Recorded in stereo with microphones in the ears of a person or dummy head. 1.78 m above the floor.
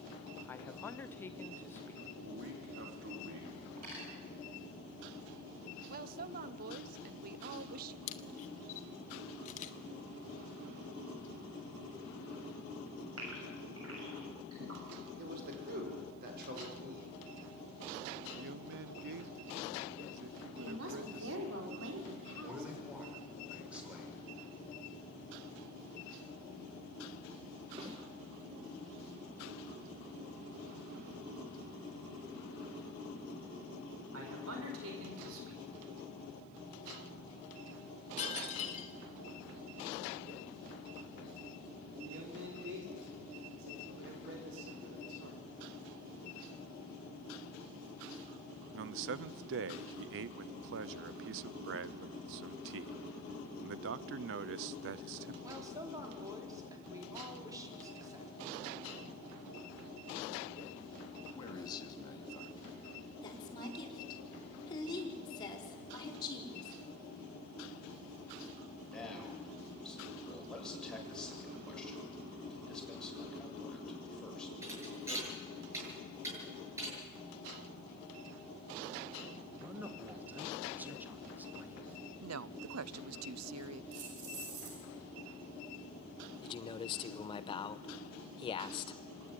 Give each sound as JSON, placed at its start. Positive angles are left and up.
{"t": 0.5, "sound": "a man speaking", "side_deg": 15, "distance_m": 0.5}
{"t": 2.2, "sound": "a man speaking", "side_deg": -60, "distance_m": 4.5}
{"t": 3.8, "sound": "cutlery clinking", "side_deg": -45, "distance_m": 7.5}
{"t": 5.9, "sound": "a woman speaking", "side_deg": -55, "distance_m": 1.1}
{"t": 8.1, "sound": "a camera shutter", "side_deg": 40, "distance_m": 1.8}
{"t": 13.2, "sound": "a gasp", "side_deg": -75, "distance_m": 7.0}
{"t": 15.2, "sound": "a man speaking", "side_deg": -55, "distance_m": 5.5}
{"t": 18.3, "sound": "a man speaking", "side_deg": -55, "distance_m": 0.6}
{"t": 20.6, "sound": "a woman speaking", "side_deg": -75, "distance_m": 5.0}
{"t": 22.4, "sound": "a man speaking", "side_deg": -10, "distance_m": 7.5}
{"t": 27.8, "sound": "a snare drum", "side_deg": -25, "distance_m": 4.0}
{"t": 34.1, "sound": "a man speaking", "side_deg": -85, "distance_m": 5.0}
{"t": 38.2, "sound": "dishes clattering", "side_deg": 40, "distance_m": 2.0}
{"t": 42.0, "sound": "a man speaking", "side_deg": -65, "distance_m": 5.5}
{"t": 48.7, "sound": "a man speaking", "side_deg": -60, "distance_m": 0.5}
{"t": 55.4, "sound": "a woman speaking", "side_deg": -25, "distance_m": 4.5}
{"t": 61.2, "sound": "a man speaking", "side_deg": 20, "distance_m": 2.5}
{"t": 63.2, "sound": "a woman speaking", "side_deg": 20, "distance_m": 5.5}
{"t": 68.9, "sound": "a man speaking", "side_deg": 0, "distance_m": 7.5}
{"t": 74.6, "sound": "a thud", "side_deg": -20, "distance_m": 8.0}
{"t": 79.5, "sound": "a man speaking", "side_deg": -15, "distance_m": 1.8}
{"t": 82.2, "sound": "a woman speaking", "side_deg": -80, "distance_m": 0.7}
{"t": 83.9, "sound": "keys jangling", "side_deg": -80, "distance_m": 5.0}
{"t": 86.4, "sound": "a man speaking", "side_deg": 25, "distance_m": 0.9}